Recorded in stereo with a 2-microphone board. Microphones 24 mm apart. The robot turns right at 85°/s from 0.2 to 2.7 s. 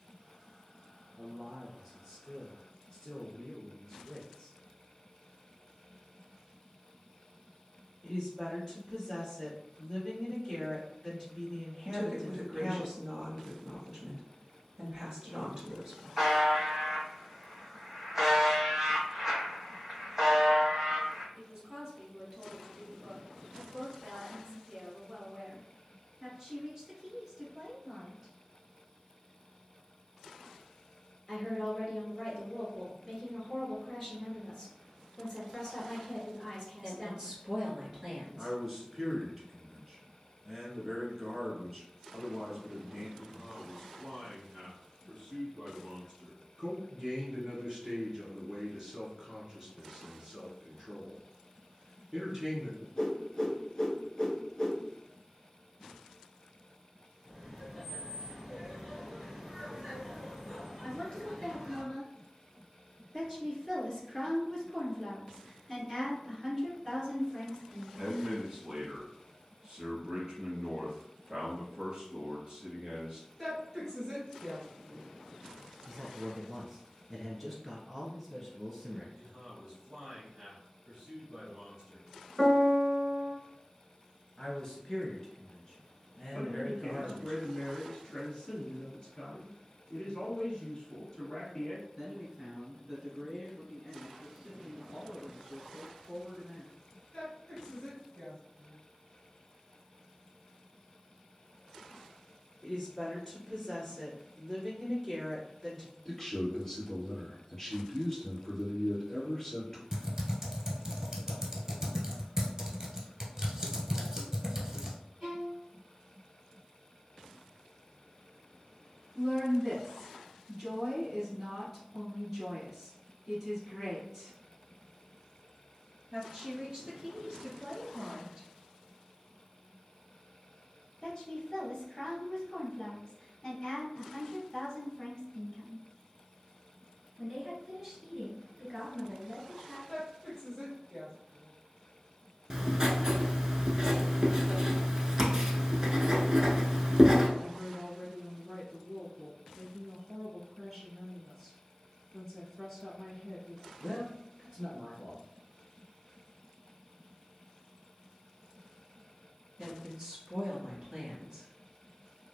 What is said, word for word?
alive and still, still wielding sticks. It is better to possess it, living in a garret, than to be the inhabitant of a gracious palace. Nod of acknowledgement, and passed it on to Rosebud. It was Crosby who had told her to do the book, as both Bella and Sophia were well aware. Had she reached the keys to play upon it? I heard already on the right the whirlpool, making a horrible crash and remnants. Once I thrust out my head with eyes cast down. That would spoil my plans. I was superior to convention, and the very guard which otherwise would have gained the power was flying after, pursued by the monster. Cope gained another stage on the way to self-consciousness and self-control. Entertainment. I want to look back, Mama. Fetch me Phyllis crowned with cornflowers, and add a hundred thousand francs in. Ten minutes later, Sir Bridgman North found the First Lord sitting at his... That fixes it! Yeah. He sat to work at once, and had just got all his vegetables simmering. Jehan was flying after, pursued by the monster. I was superior to convention, and very guard. Where the marriage transcendent of its kind, it is always useful to rapier. Then we found that the grayish-looking egg was sitting all over the circle, forward and aft. That fixes it. Yeah. It is better to possess it, living in a garret, than to... Dick showed Betsy the letter, and she abused him for that he had ever said to... Learn this. Joy is not only joyous, it is great. Hath she reached the keys to play upon it? Fetch me Phyllis crowned with cornflowers, and add a hundred thousand francs income. When they had finished eating, the godmother led the child. That fixes it. Yeah. Once I thrust out my head. Well, it's not my fault. That would spoil my plans.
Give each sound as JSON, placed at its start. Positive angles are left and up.
{"t": 1.2, "sound": "a man speaking", "side_deg": -20, "distance_m": 1.2}
{"t": 8.0, "sound": "a woman speaking", "side_deg": -15, "distance_m": 1.9}
{"t": 11.8, "sound": "a woman speaking", "side_deg": -30, "distance_m": 1.5}
{"t": 16.2, "sound": "a buzzer", "side_deg": -10, "distance_m": 0.8}
{"t": 21.4, "sound": "a woman speaking", "side_deg": -25, "distance_m": 1.8}
{"t": 26.2, "sound": "a woman speaking", "side_deg": -30, "distance_m": 1.4}
{"t": 31.3, "sound": "a woman speaking", "side_deg": 15, "distance_m": 1.7}
{"t": 36.8, "sound": "a woman speaking", "side_deg": -30, "distance_m": 1.6}
{"t": 38.4, "sound": "a man speaking", "side_deg": -5, "distance_m": 1.1}
{"t": 43.2, "sound": "a man speaking", "side_deg": 10, "distance_m": 1.4}
{"t": 46.6, "sound": "a man speaking", "side_deg": -30, "distance_m": 1.6}
{"t": 53.0, "sound": "a whoosh", "side_deg": 30, "distance_m": 0.9}
{"t": 57.2, "sound": "laughter", "side_deg": -5, "distance_m": 1.5}
{"t": 60.8, "sound": "a woman speaking", "side_deg": 30, "distance_m": 1.3}
{"t": 63.1, "sound": "a woman speaking", "side_deg": 5, "distance_m": 1.6}
{"t": 68.0, "sound": "a man speaking", "side_deg": -40, "distance_m": 1.5}
{"t": 73.4, "sound": "a woman speaking", "side_deg": -25, "distance_m": 1.6}
{"t": 75.9, "sound": "a man speaking", "side_deg": -5, "distance_m": 1.4}
{"t": 79.1, "sound": "a man speaking", "side_deg": -30, "distance_m": 1.5}
{"t": 82.4, "sound": "a piano", "side_deg": 20, "distance_m": 0.8}
{"t": 84.4, "sound": "a man speaking", "side_deg": 25, "distance_m": 1.2}
{"t": 86.3, "sound": "a man speaking", "side_deg": 35, "distance_m": 1.3}
{"t": 92.0, "sound": "a man speaking", "side_deg": -25, "distance_m": 1.4}
{"t": 97.1, "sound": "a woman speaking", "side_deg": 30, "distance_m": 1.3}
{"t": 102.6, "sound": "a woman speaking", "side_deg": 0, "distance_m": 1.3}
{"t": 106.0, "sound": "a man speaking", "side_deg": 20, "distance_m": 1.7}
{"t": 109.9, "sound": "typing on a keyboard", "side_deg": -25, "distance_m": 0.9}
{"t": 115.2, "sound": "a violin", "side_deg": -5, "distance_m": 1.7}
{"t": 119.2, "sound": "a woman speaking", "side_deg": -5, "distance_m": 1.6}
{"t": 126.1, "sound": "a woman speaking", "side_deg": -40, "distance_m": 1.5}
{"t": 131.0, "sound": "a woman speaking", "side_deg": 15, "distance_m": 1.2}
{"t": 137.2, "sound": "a woman speaking", "side_deg": -15, "distance_m": 1.4}
{"t": 139.9, "sound": "a woman speaking", "side_deg": 0, "distance_m": 2.0}
{"t": 142.5, "sound": "writing", "side_deg": -25, "distance_m": 0.5}
{"t": 147.4, "sound": "a woman speaking", "side_deg": 10, "distance_m": 1.1}
{"t": 153.8, "sound": "a man speaking", "side_deg": -25, "distance_m": 1.7}
{"t": 159.6, "sound": "a woman speaking", "side_deg": -35, "distance_m": 1.5}